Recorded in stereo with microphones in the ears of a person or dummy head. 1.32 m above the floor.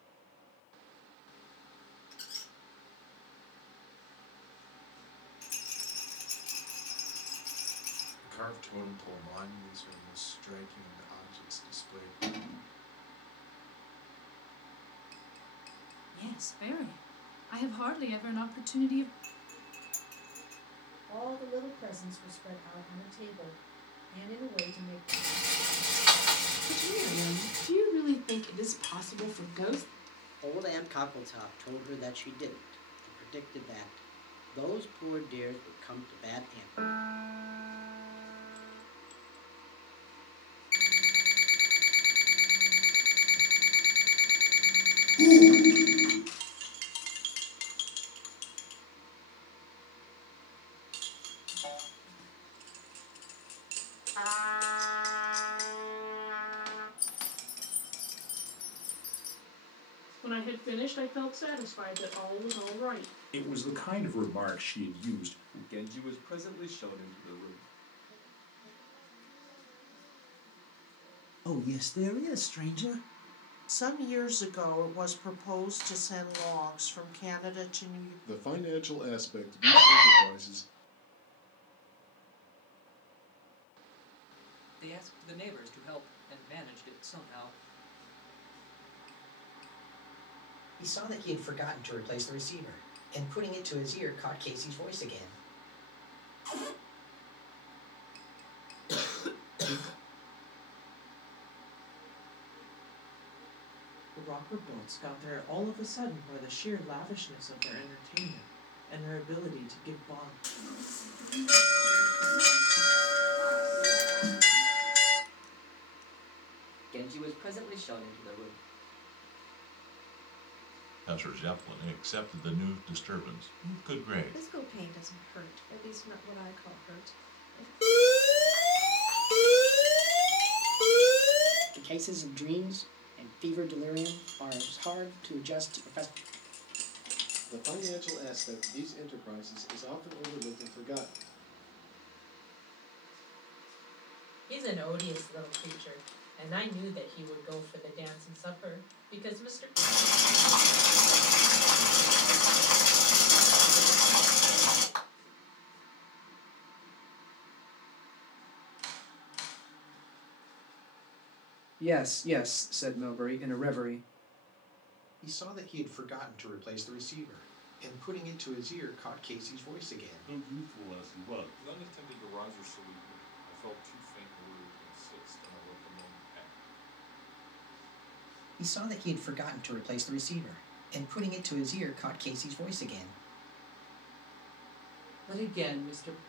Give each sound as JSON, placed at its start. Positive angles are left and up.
{"t": 2.1, "sound": "a squeak", "side_deg": 45, "distance_m": 0.8}
{"t": 5.4, "sound": "a rattle", "side_deg": 75, "distance_m": 1.1}
{"t": 8.2, "sound": "a man speaking", "side_deg": 70, "distance_m": 1.6}
{"t": 12.2, "sound": "a cupboard door", "side_deg": 40, "distance_m": 2.5}
{"t": 16.1, "sound": "a woman speaking", "side_deg": 80, "distance_m": 0.8}
{"t": 19.2, "sound": "cutlery clinking", "side_deg": 10, "distance_m": 1.7}
{"t": 21.1, "sound": "a woman speaking", "side_deg": -20, "distance_m": 1.0}
{"t": 25.1, "sound": "a rattle", "side_deg": -5, "distance_m": 1.9}
{"t": 26.7, "sound": "a woman speaking", "side_deg": 75, "distance_m": 1.1}
{"t": 30.4, "sound": "a man speaking", "side_deg": 50, "distance_m": 0.7}
{"t": 36.8, "sound": "a piano", "side_deg": -45, "distance_m": 0.5}
{"t": 40.7, "sound": "an alarm clock", "side_deg": 70, "distance_m": 1.0}
{"t": 45.2, "sound": "a shout", "side_deg": 80, "distance_m": 0.9}
{"t": 51.6, "sound": "a piano", "side_deg": 60, "distance_m": 0.9}
{"t": 54.1, "sound": "a trumpet", "side_deg": 70, "distance_m": 1.9}
{"t": 57.0, "sound": "keys jangling", "side_deg": 65, "distance_m": 1.2}
{"t": 60.2, "sound": "a woman speaking", "side_deg": 70, "distance_m": 0.9}
{"t": 63.3, "sound": "a man speaking", "side_deg": 50, "distance_m": 1.0}
{"t": 65.7, "sound": "a man speaking", "side_deg": 60, "distance_m": 1.1}
{"t": 71.5, "sound": "a man speaking", "side_deg": 65, "distance_m": 0.5}
{"t": 73.7, "sound": "a woman speaking", "side_deg": 55, "distance_m": 0.8}
{"t": 78.2, "sound": "a man speaking", "side_deg": 40, "distance_m": 0.7}
{"t": 79.6, "sound": "a scream", "side_deg": 70, "distance_m": 1.2}
{"t": 84.8, "sound": "a man speaking", "side_deg": 65, "distance_m": 1.3}
{"t": 90.8, "sound": "a man speaking", "side_deg": 50, "distance_m": 2.5}
{"t": 96.5, "sound": "a cupboard door", "side_deg": 60, "distance_m": 1.4}
{"t": 98.9, "sound": "a cough", "side_deg": 65, "distance_m": 1.1}
{"t": 104.2, "sound": "a woman speaking", "side_deg": 20, "distance_m": 1.6}
{"t": 110.4, "sound": "a chime", "side_deg": 65, "distance_m": 0.8}
{"t": 114.2, "sound": "a snare drum", "side_deg": 70, "distance_m": 1.3}
{"t": 116.9, "sound": "a man speaking", "side_deg": 5, "distance_m": 1.2}
{"t": 121.1, "sound": "a man speaking", "side_deg": -80, "distance_m": 0.8}
{"t": 124.3, "sound": "a woman speaking", "side_deg": 80, "distance_m": 1.2}
{"t": 127.8, "sound": "an alarm", "side_deg": 30, "distance_m": 0.8}
{"t": 131.8, "sound": "a man speaking", "side_deg": -30, "distance_m": 0.6}
{"t": 136.2, "sound": "writing", "side_deg": 60, "distance_m": 1.1}
{"t": 137.5, "sound": "a man speaking", "side_deg": 0, "distance_m": 1.8}
{"t": 144.5, "sound": "a woman speaking", "side_deg": 15, "distance_m": 2.0}
{"t": 149.8, "sound": "boiling", "side_deg": 80, "distance_m": 1.2}
{"t": 154.9, "sound": "a clap", "side_deg": 55, "distance_m": 2.5}
{"t": 161.8, "sound": "a man speaking", "side_deg": 0, "distance_m": 0.7}
{"t": 165.2, "sound": "a man speaking", "side_deg": 5, "distance_m": 1.2}
{"t": 170.3, "sound": "a man speaking", "side_deg": -30, "distance_m": 0.9}
{"t": 171.6, "sound": "a man speaking", "side_deg": 55, "distance_m": 2.5}
{"t": 178.6, "sound": "a man speaking", "side_deg": -50, "distance_m": 0.8}
{"t": 185.3, "sound": "a woman speaking", "side_deg": -10, "distance_m": 1.3}